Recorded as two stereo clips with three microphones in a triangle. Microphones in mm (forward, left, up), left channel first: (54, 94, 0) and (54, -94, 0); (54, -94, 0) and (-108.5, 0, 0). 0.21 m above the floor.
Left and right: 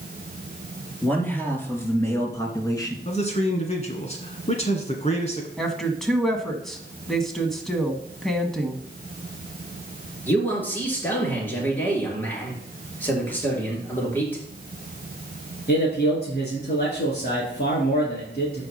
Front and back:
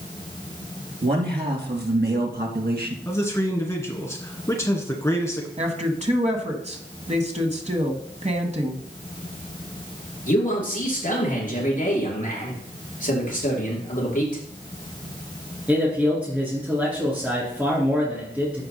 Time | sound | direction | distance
1.0 | a man speaking | 170° left | 2.5 m
3.0 | a man speaking | 40° left | 1.9 m
5.6 | a woman speaking | 175° left | 1.5 m
10.3 | a man speaking | 10° left | 3.5 m
15.7 | a man speaking | 65° left | 3 m